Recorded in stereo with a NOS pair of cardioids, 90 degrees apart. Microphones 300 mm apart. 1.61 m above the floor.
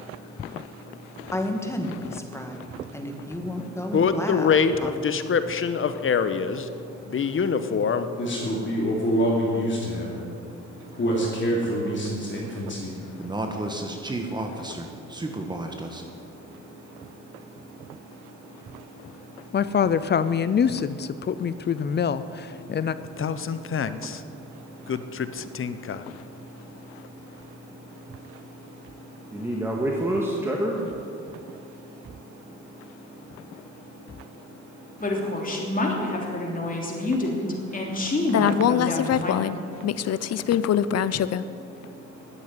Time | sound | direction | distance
1.3 | a woman speaking | 10° left | 1.9 m
3.9 | a man speaking | 45° left | 1.0 m
8.2 | a man speaking | 40° left | 3 m
13.2 | a man speaking | 15° right | 1.3 m
19.5 | a woman speaking | 35° left | 0.5 m
23.0 | a man speaking | 45° left | 0.8 m
29.3 | a man speaking | 10° right | 1.6 m
35.0 | a woman speaking | 25° left | 3 m
38.3 | a woman speaking | 55° left | 0.6 m